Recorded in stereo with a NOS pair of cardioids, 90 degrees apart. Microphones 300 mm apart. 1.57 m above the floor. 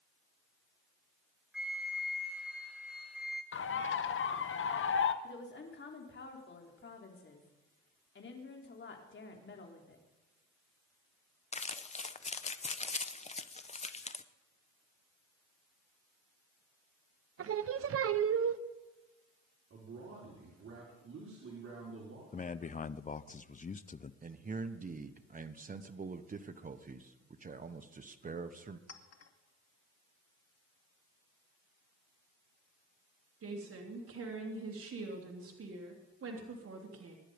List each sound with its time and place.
1.5 s a flute: 5° right, 2.5 m
3.5 s a bird: 45° left, 1.4 m
5.2 s a woman speaking: 40° left, 4 m
11.5 s crumpling: 20° left, 0.9 m
17.4 s singing: 50° right, 1.0 m
19.7 s a man speaking: 45° right, 5 m
22.3 s a man speaking: 25° left, 0.9 m
24.2 s a man speaking: 30° right, 1.2 m
28.9 s a clink: 55° left, 2 m
33.4 s a woman speaking: 50° right, 3 m